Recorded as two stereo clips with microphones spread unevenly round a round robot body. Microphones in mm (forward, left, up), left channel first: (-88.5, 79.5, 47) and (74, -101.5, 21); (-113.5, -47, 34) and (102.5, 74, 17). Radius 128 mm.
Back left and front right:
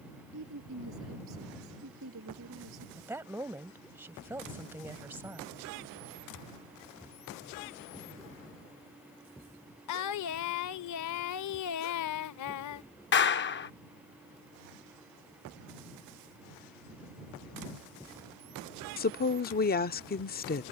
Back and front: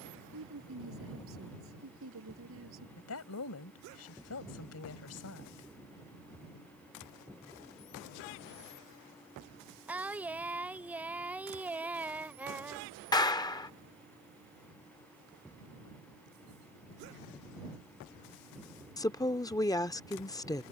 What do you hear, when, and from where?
0.3 s a woman speaking: 10° right
3.0 s a woman speaking: 125° right
9.9 s singing: 110° left
13.1 s a clap: 140° left
19.0 s a woman speaking: 140° left